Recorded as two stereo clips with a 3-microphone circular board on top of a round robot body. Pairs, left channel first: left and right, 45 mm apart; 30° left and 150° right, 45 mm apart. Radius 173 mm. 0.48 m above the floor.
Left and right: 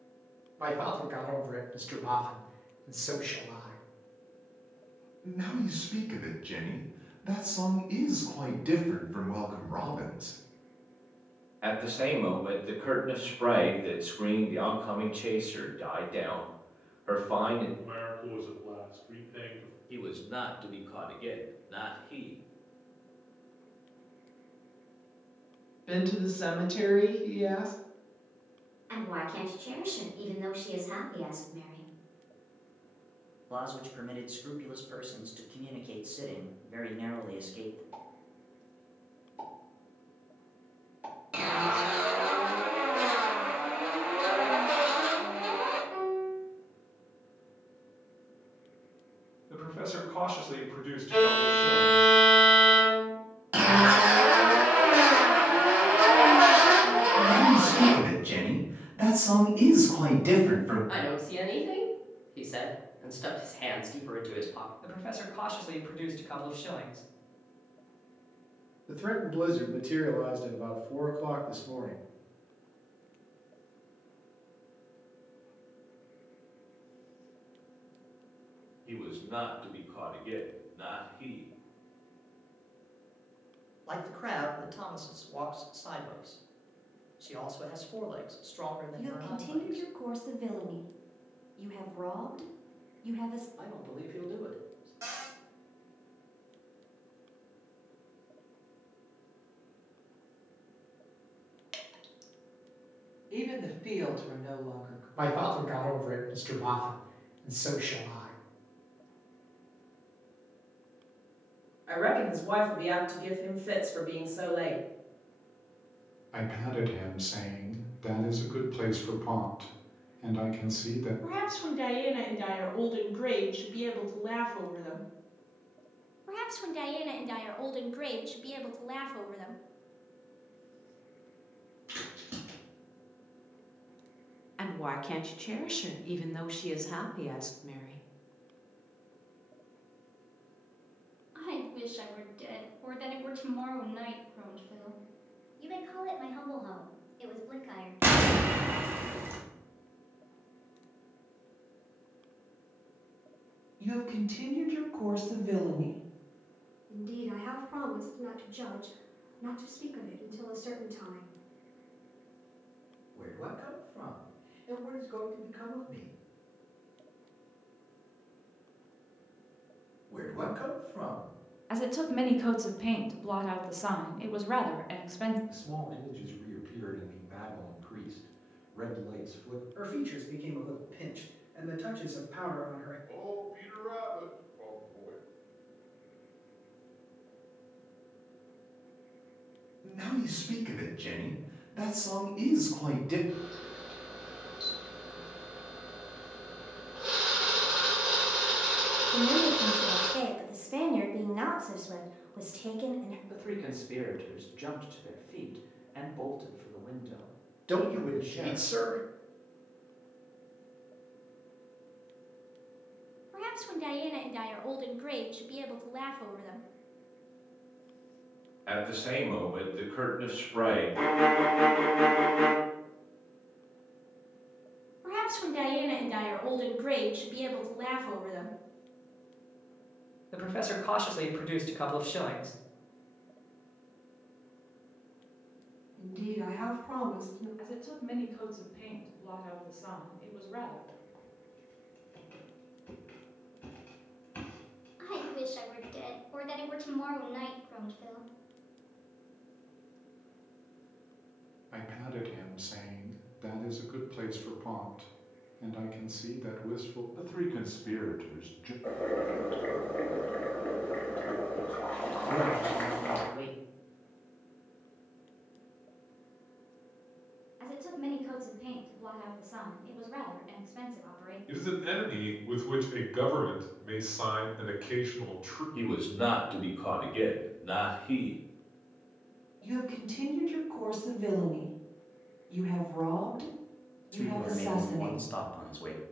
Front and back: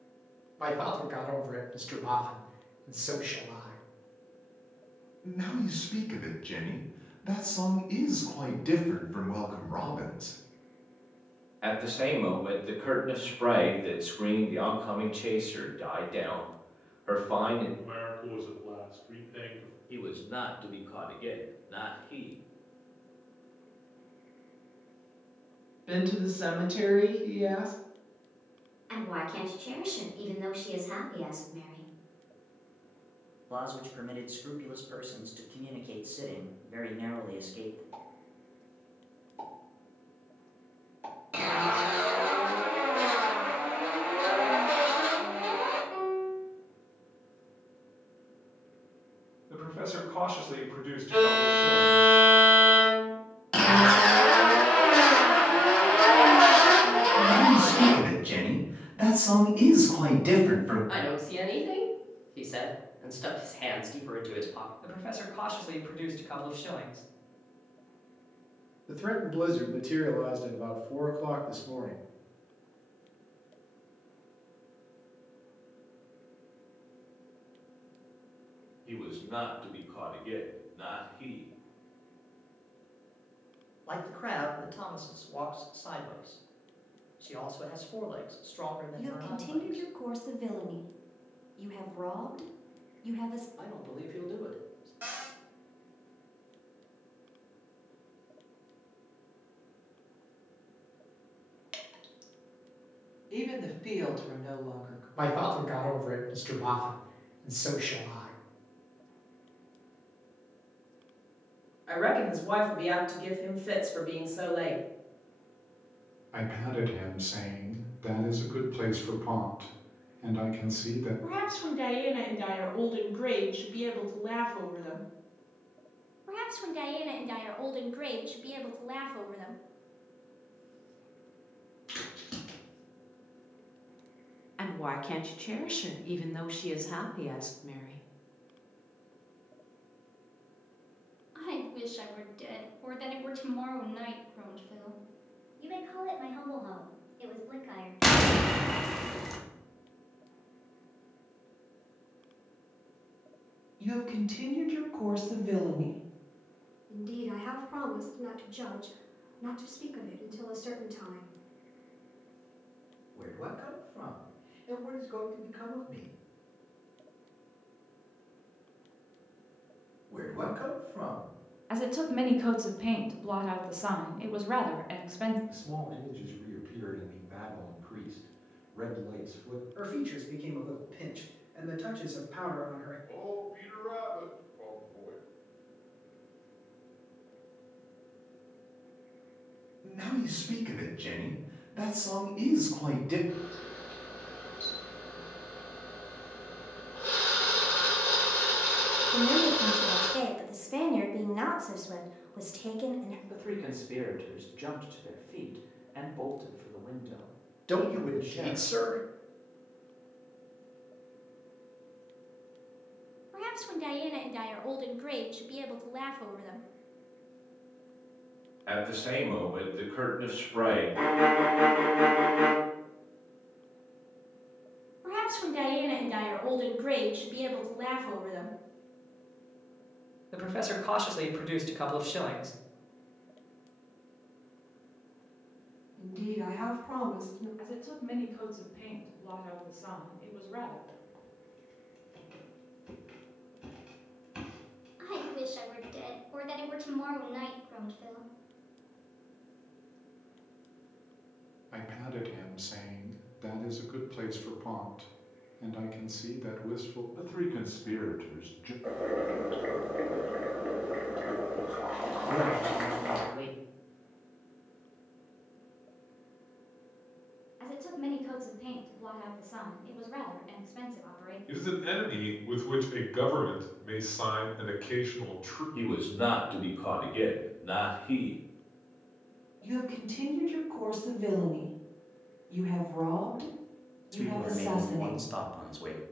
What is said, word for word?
My father got over it, Mister Boffin, and so shall I. Now you speak of it, Jenny, that song is quite different from Welcome Robin's. At the same moment, the curtain of spray that screened the oncoming chaser died down. Her fine... America was at last repaying the... He was not to be caught again. Not he. Been to the cemetery? He asked. And why can't you cherish her, even though she is happy? Asked Mary. Laws which permitted scrupulous persons to communicate sitting very narrowly escaped. The professor cautiously produced a couple of shillings. Now you speak of it, Jenny, that song is quite different from... I don't see anything, he said, and stuffed his hands deeper into his pocket. The professor cautiously produced a couple of shillings. The threatened blizzard materialized at about four o'clock this morning. He was not to be caught again. Not he. Like the crab, the Thomasus walks sideways. She also has forelegs, stronger than her hind legs. You have continued your course of villainy. You have robbed. You have... I don't believe he'll do it. Even the fields were no longer... My father got over it, Mister Boffin, and so shall I. I reckon his wife will be apt to give him fits for being so late. I patted him, saying, that is a good place for Pont, and I can see that... Perhaps when Diana and I are old and gray, we should be able to laugh over them. Perhaps when Diana and I are old and gray, we should be able to laugh over them. And why can't you cherish her, even though she is happy? Asked Mary. I wish I were dead, or that it were tomorrow night, groaned Phil. You may call it my humble home. It was Blenkiron. You have continued your course of villainy. Indeed, I have promised not to judge, not to speak of it until a certain time. Where do I come from? And what is going to become of me? Where do I come from? As it took many coats of paint to blot out the sign, it was rather an expensive... The small images reappeared in the Magdalene priest. Red lights flickered. Her features became a little pinched, and the touches of powder on her... Oh, Peter Rabbit, called the boy. Now you speak of it, Jenny, that song is quite different. The men attempted to escape, but the Spaniard, being not so swift, was taken and... The three conspirators jumped to their feet and bolted for the window. Don't Even you indeed, sir? Perhaps when Diana and I are old and gray, we should be able to laugh over them. At the same moment, the curtain of spray... Perhaps when Diana and I are old and gray, we should be able to laugh over them. The professor cautiously produced a couple of shillings. Indeed, I have promised. As it took many coats of paint to blot out the sign, it was rather... I wish I were dead, or that it were tomorrow night, groaned Phil. I patted him, saying, that is a good place for Pont, and I can see that wistful... The three conspirators... Wait. As it took many coats of paint to blot out the sign, it was rather an expensive operation. It is an enemy with which a government may sign an occasional truce. He was not to be caught again. Not he. You have continued your course of villainy. You have robbed. You have assassinated. One stop on his way to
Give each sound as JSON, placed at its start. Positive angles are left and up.
{"t": 0.6, "sound": "a man speaking", "azimuth_deg": -70, "distance_m": 1.5}
{"t": 5.2, "sound": "a man speaking", "azimuth_deg": -30, "distance_m": 1.0}
{"t": 11.6, "sound": "a man speaking", "azimuth_deg": -90, "distance_m": 1.4}
{"t": 17.8, "sound": "a man speaking", "azimuth_deg": -80, "distance_m": 1.5}
{"t": 19.9, "sound": "a man speaking", "azimuth_deg": 20, "distance_m": 0.9}
{"t": 25.9, "sound": "a woman speaking", "azimuth_deg": 160, "distance_m": 1.2}
{"t": 28.9, "sound": "a woman speaking", "azimuth_deg": -75, "distance_m": 1.5}
{"t": 33.5, "sound": "a man speaking", "azimuth_deg": -130, "distance_m": 0.9}
{"t": 37.9, "sound": "a pop", "azimuth_deg": -130, "distance_m": 1.5}
{"t": 41.3, "sound": "a zipper", "azimuth_deg": -140, "distance_m": 1.5}
{"t": 45.9, "sound": "a piano", "azimuth_deg": -55, "distance_m": 1.1}
{"t": 49.5, "sound": "a man speaking", "azimuth_deg": -155, "distance_m": 1.3}
{"t": 51.1, "sound": "a violin", "azimuth_deg": 165, "distance_m": 1.3}
{"t": 53.5, "sound": "a zipper", "azimuth_deg": -40, "distance_m": 1.0}
{"t": 57.2, "sound": "a man speaking", "azimuth_deg": -100, "distance_m": 1.6}
{"t": 60.9, "sound": "a woman speaking", "azimuth_deg": 80, "distance_m": 1.2}
{"t": 64.8, "sound": "a man speaking", "azimuth_deg": 60, "distance_m": 1.1}
{"t": 68.9, "sound": "a man speaking", "azimuth_deg": -90, "distance_m": 1.1}
{"t": 78.8, "sound": "a man speaking", "azimuth_deg": -65, "distance_m": 1.8}
{"t": 83.9, "sound": "a man speaking", "azimuth_deg": -10, "distance_m": 0.9}
{"t": 89.0, "sound": "a woman speaking", "azimuth_deg": -75, "distance_m": 0.9}
{"t": 93.6, "sound": "a man speaking", "azimuth_deg": -60, "distance_m": 1.1}
{"t": 95.0, "sound": "a cupboard door", "azimuth_deg": -105, "distance_m": 0.6}
{"t": 101.7, "sound": "dripping", "azimuth_deg": -150, "distance_m": 0.7}
{"t": 103.3, "sound": "a woman speaking", "azimuth_deg": -55, "distance_m": 1.6}
{"t": 105.2, "sound": "a man speaking", "azimuth_deg": -50, "distance_m": 1.1}
{"t": 111.9, "sound": "a woman speaking", "azimuth_deg": -70, "distance_m": 1.4}
{"t": 116.3, "sound": "a man speaking", "azimuth_deg": -170, "distance_m": 1.4}
{"t": 121.2, "sound": "a woman speaking", "azimuth_deg": 45, "distance_m": 1.0}
{"t": 126.3, "sound": "a woman speaking", "azimuth_deg": 170, "distance_m": 0.7}
{"t": 131.9, "sound": "a crack", "azimuth_deg": -60, "distance_m": 1.1}
{"t": 134.6, "sound": "a woman speaking", "azimuth_deg": 45, "distance_m": 0.7}
{"t": 141.3, "sound": "a woman speaking", "azimuth_deg": -55, "distance_m": 1.0}
{"t": 145.6, "sound": "a woman speaking", "azimuth_deg": 180, "distance_m": 1.2}
{"t": 148.0, "sound": "an explosion", "azimuth_deg": -55, "distance_m": 0.5}
{"t": 153.8, "sound": "a woman speaking", "azimuth_deg": -80, "distance_m": 1.3}
{"t": 156.9, "sound": "a woman speaking", "azimuth_deg": -75, "distance_m": 1.5}
{"t": 163.2, "sound": "a man speaking", "azimuth_deg": -120, "distance_m": 1.8}
{"t": 170.1, "sound": "a man speaking", "azimuth_deg": -170, "distance_m": 1.8}
{"t": 171.7, "sound": "a woman speaking", "azimuth_deg": 180, "distance_m": 0.7}
{"t": 175.5, "sound": "a man speaking", "azimuth_deg": -145, "distance_m": 1.6}
{"t": 179.8, "sound": "a man speaking", "azimuth_deg": -95, "distance_m": 1.7}
{"t": 183.1, "sound": "a man speaking", "azimuth_deg": -30, "distance_m": 1.1}
{"t": 189.8, "sound": "a man speaking", "azimuth_deg": -135, "distance_m": 1.2}
{"t": 193.3, "sound": "a camera shutter", "azimuth_deg": -15, "distance_m": 0.5}
{"t": 199.1, "sound": "a woman speaking", "azimuth_deg": -75, "distance_m": 0.8}
{"t": 203.3, "sound": "a man speaking", "azimuth_deg": -140, "distance_m": 1.5}
{"t": 207.7, "sound": "a man speaking", "azimuth_deg": -40, "distance_m": 1.0}
{"t": 213.3, "sound": "a woman speaking", "azimuth_deg": -105, "distance_m": 0.7}
{"t": 218.7, "sound": "a man speaking", "azimuth_deg": -150, "distance_m": 1.6}
{"t": 220.9, "sound": "a violin", "azimuth_deg": 175, "distance_m": 1.7}
{"t": 225.0, "sound": "a woman speaking", "azimuth_deg": -120, "distance_m": 1.2}
{"t": 230.3, "sound": "a man speaking", "azimuth_deg": 130, "distance_m": 0.8}
{"t": 236.0, "sound": "a woman speaking", "azimuth_deg": -135, "distance_m": 2.0}
{"t": 237.6, "sound": "a woman speaking", "azimuth_deg": 50, "distance_m": 1.3}
{"t": 240.9, "sound": "a squeak", "azimuth_deg": 140, "distance_m": 0.8}
{"t": 245.0, "sound": "a woman speaking", "azimuth_deg": 150, "distance_m": 0.9}
{"t": 251.7, "sound": "a man speaking", "azimuth_deg": -65, "distance_m": 0.8}
{"t": 257.1, "sound": "a man speaking", "azimuth_deg": 40, "distance_m": 1.2}
{"t": 258.8, "sound": "boiling", "azimuth_deg": 145, "distance_m": 0.7}
{"t": 262.2, "sound": "a man speaking", "azimuth_deg": -120, "distance_m": 1.7}
{"t": 267.6, "sound": "a woman speaking", "azimuth_deg": -35, "distance_m": 0.8}
{"t": 271.5, "sound": "a man speaking", "azimuth_deg": -30, "distance_m": 1.1}
{"t": 275.7, "sound": "a man speaking", "azimuth_deg": 35, "distance_m": 1.2}
{"t": 279.6, "sound": "a woman speaking", "azimuth_deg": -150, "distance_m": 1.9}
{"t": 284.1, "sound": "a man speaking", "azimuth_deg": 125, "distance_m": 0.9}